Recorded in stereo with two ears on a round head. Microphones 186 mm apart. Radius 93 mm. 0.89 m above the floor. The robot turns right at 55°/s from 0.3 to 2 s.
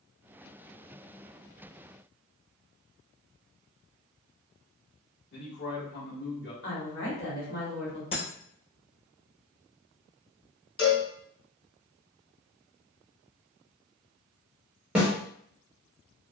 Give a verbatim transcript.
Then he cried upon the moon god. I will write them if my lord will.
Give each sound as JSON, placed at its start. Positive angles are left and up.
{"t": 5.3, "sound": "a man speaking", "side_deg": 55, "distance_m": 1.1}
{"t": 6.6, "sound": "a woman speaking", "side_deg": 55, "distance_m": 1.4}
{"t": 8.1, "sound": "breaking glass", "side_deg": 30, "distance_m": 1.0}
{"t": 10.8, "sound": "a cowbell", "side_deg": 70, "distance_m": 1.6}
{"t": 14.9, "sound": "a snare drum", "side_deg": -5, "distance_m": 0.9}